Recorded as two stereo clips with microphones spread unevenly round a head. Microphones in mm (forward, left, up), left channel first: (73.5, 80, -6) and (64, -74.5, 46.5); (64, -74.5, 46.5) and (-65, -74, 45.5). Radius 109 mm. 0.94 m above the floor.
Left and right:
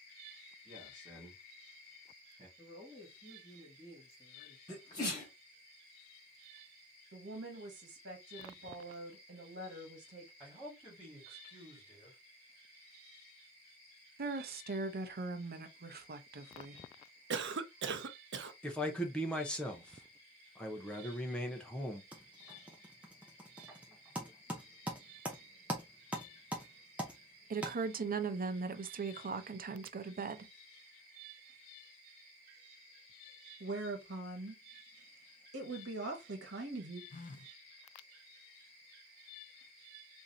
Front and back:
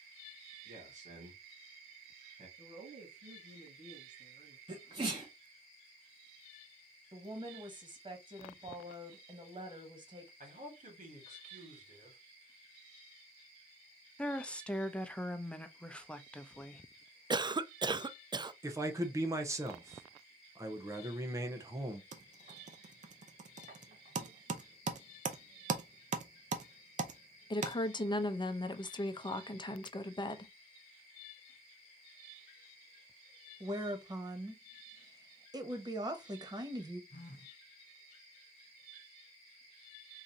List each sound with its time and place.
0.6 s a man speaking: 160° left, 2 m; by 2.5 s 165° right, 1.7 m
2.6 s a woman speaking: 175° right, 2 m
4.7 s a sneeze: 130° left, 1.4 m
7.1 s a woman speaking: 135° right, 1.2 m
10.4 s a man speaking: 175° left, 2.5 m
14.2 s a woman speaking: 80° right, 0.8 m
17.3 s a cough: 125° right, 0.5 m
18.6 s a man speaking: 130° left, 0.7 m
22.1 s typing on a keyboard: 175° left, 0.6 m
27.5 s a woman speaking: 55° right, 0.6 m
33.6 s a woman speaking: 125° right, 1.1 m
37.1 s a phone buzzing: 45° left, 0.5 m